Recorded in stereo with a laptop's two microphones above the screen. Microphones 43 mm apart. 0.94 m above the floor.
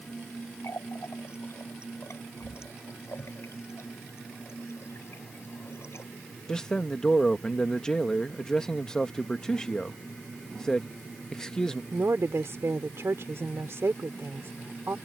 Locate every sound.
0.6 s a running tap: 75° left (ahead or behind)
6.5 s a man speaking: 15° left (ahead or behind)
11.9 s a woman speaking: 70° right (ahead or behind)